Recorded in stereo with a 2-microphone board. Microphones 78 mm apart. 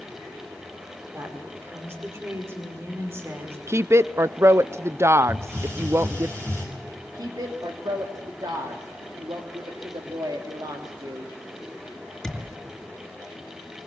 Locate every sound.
1.1 s a woman speaking: 30° right (ahead or behind), 5.5 m
3.7 s a woman speaking: 35° right (ahead or behind), 0.6 m
5.3 s a hiss: 35° right (ahead or behind), 9 m
7.1 s a woman speaking: 60° right (ahead or behind), 3 m
12.2 s a thud: 5° left (ahead or behind), 5.5 m